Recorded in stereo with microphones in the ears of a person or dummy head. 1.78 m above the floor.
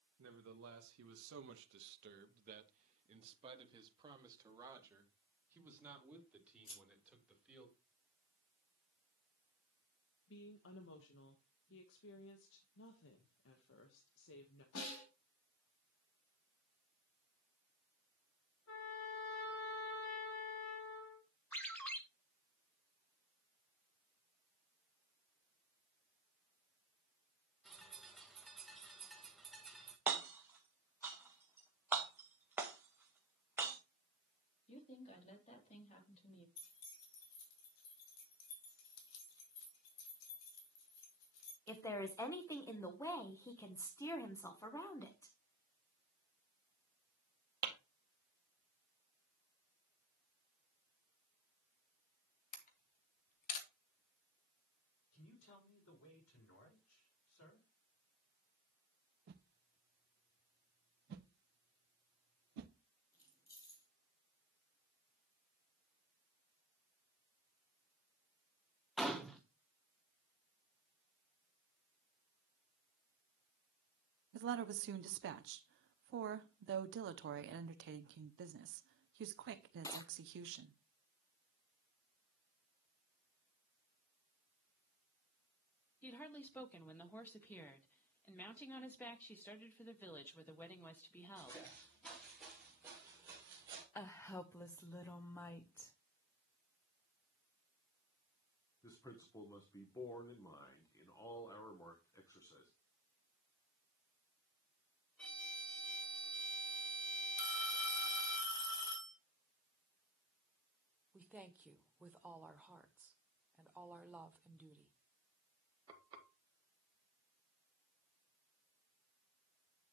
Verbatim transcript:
Nevertheless, he was so much disturbed that, in spite of his promise to Roger, he was not with the team when it took the field. Being unemotional, he experienced nothing at first, save no... You think I'd let that thing happen to me? If there is anything in the way, he can steer himself around it. Can you tell me the way to Norwich, sir? His letter was soon dispatched, for, though dilatory in undertaking business, he was quick in its execution. He had hardly spoken when the horse appeared, and mounting on his back she started for the village where the wedding was to be held. A helpless little mite. This principle must be borne in mind in all our marked exercises. We thank you with all our hearts and all our love and duty.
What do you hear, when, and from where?
0.2 s a man speaking: 70° right (ahead or behind), 1.4 m; by 7.7 s 5° right (ahead or behind), 4 m
6.7 s scissors: 35° left (ahead or behind), 6 m
10.3 s a woman speaking: 70° left (ahead or behind), 1.3 m
14.8 s a snare drum: 75° left (ahead or behind), 3.5 m
18.7 s a trumpet: 80° left, 4 m
21.5 s a ringtone: 5° left (ahead or behind), 1.2 m
27.6 s a bird: centre (ahead or behind), 1.5 m
30.1 s hammering: 10° right (ahead or behind), 1.5 m
34.7 s a woman speaking: 35° left (ahead or behind), 3 m
36.6 s keys jangling: 80° left, 3.5 m
41.7 s a woman speaking: 15° left (ahead or behind), 1.2 m
47.6 s tapping: 25° right (ahead or behind), 1.8 m
52.5 s a camera shutter: 50° left (ahead or behind), 1.6 m
55.1 s a man speaking: 75° left (ahead or behind), 4 m
59.3 s a whoosh: 55° right (ahead or behind), 0.8 m
63.1 s keys jangling: 25° left (ahead or behind), 1.9 m
69.0 s a gunshot: centre (ahead or behind), 1.0 m
74.3 s a woman speaking: 45° right (ahead or behind), 0.7 m
79.8 s crushing: 20° left (ahead or behind), 0.9 m
86.0 s a woman speaking: 10° left (ahead or behind), 1.6 m
91.4 s footsteps: 15° left (ahead or behind), 2.5 m; by 93.8 s 20° right (ahead or behind), 2.5 m
94.0 s a woman speaking: 10° left (ahead or behind), 0.5 m
98.8 s a man speaking: 15° left (ahead or behind), 1.2 m
105.2 s a violin: 5° left (ahead or behind), 1.2 m
107.4 s a phone ringing: 80° left, 4.5 m
111.1 s a woman speaking: 5° right (ahead or behind), 0.9 m
115.9 s frying: 25° right (ahead or behind), 2 m